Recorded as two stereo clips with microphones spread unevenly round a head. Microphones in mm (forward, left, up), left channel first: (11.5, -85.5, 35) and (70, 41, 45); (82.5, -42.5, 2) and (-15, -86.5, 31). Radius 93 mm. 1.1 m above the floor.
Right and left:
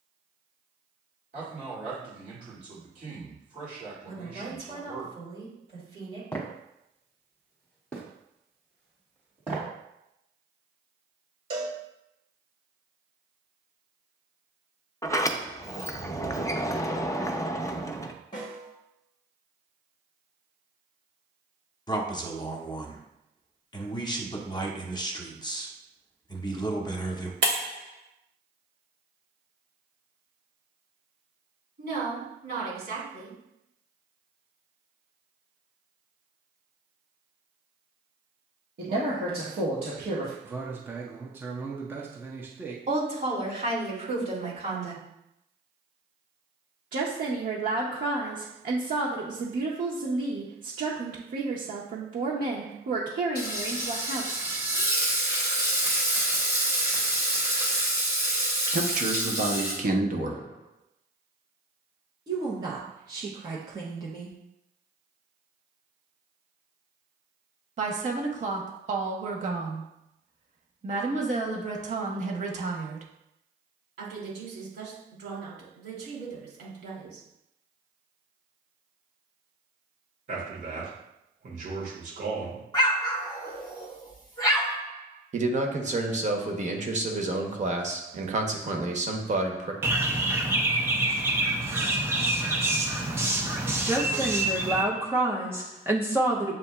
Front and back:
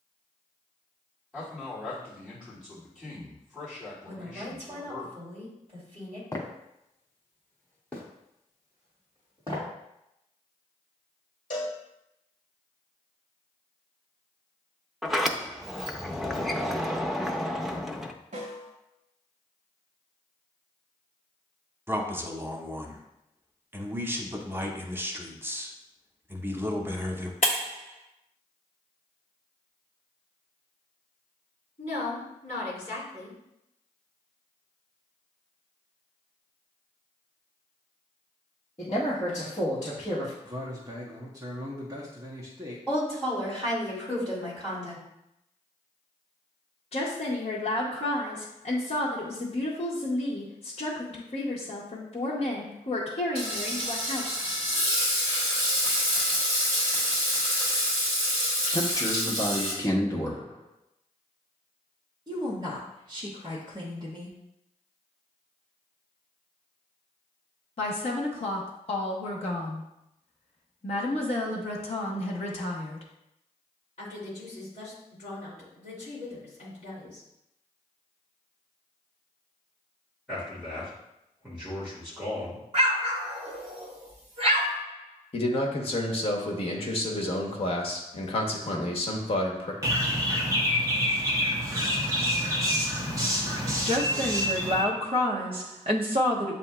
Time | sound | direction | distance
1.3 | a man speaking | 115° left | 2 m
4.1 | a woman speaking | 125° left | 2 m
6.3 | footsteps | 40° right | 1.3 m
11.5 | a cowbell | 65° left | 1.4 m
15.0 | a sliding door | 55° right | 0.5 m
18.3 | a snare drum | 175° right | 1.2 m
21.9 | a man speaking | 75° right | 0.9 m
27.4 | breaking glass | 75° left | 1.3 m
31.8 | a woman speaking | 70° left | 2.5 m
38.8 | a man speaking | 80° left | 1.1 m
40.4 | a man speaking | 135° left | 0.6 m
42.9 | a woman speaking | 110° left | 2.5 m
46.9 | a woman speaking | 45° left | 0.7 m
53.4 | frying | 140° left | 1.1 m
58.7 | a man speaking | 70° left | 0.7 m
62.3 | a woman speaking | 130° left | 0.6 m
67.8 | a woman speaking | 30° left | 1.0 m
74.0 | a woman speaking | 70° left | 2.5 m
80.3 | a man speaking | 105° left | 1.4 m
82.7 | an explosion | 160° right | 0.8 m
85.3 | a man speaking | 30° left | 0.8 m
89.8 | a bird | 135° left | 0.5 m
93.8 | a woman speaking | 145° left | 0.6 m